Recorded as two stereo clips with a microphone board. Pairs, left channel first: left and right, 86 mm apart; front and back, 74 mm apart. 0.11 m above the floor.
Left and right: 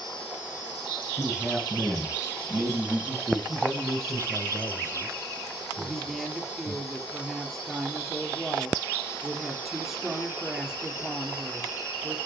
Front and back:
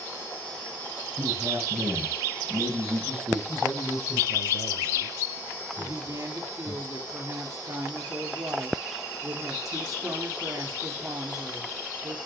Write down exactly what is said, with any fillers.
two half men. Maybe we can say two hundred twenty-five dollars. He began to fear that perhaps time with old Ralph would have too strong a grasp upon her, which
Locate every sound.
1.2 s a man speaking: 175° right, 8.5 m; by 3.4 s straight behind, 10.5 m
3.5 s a man speaking: 60° left, 3.5 m
5.8 s a woman speaking: straight behind, 2.5 m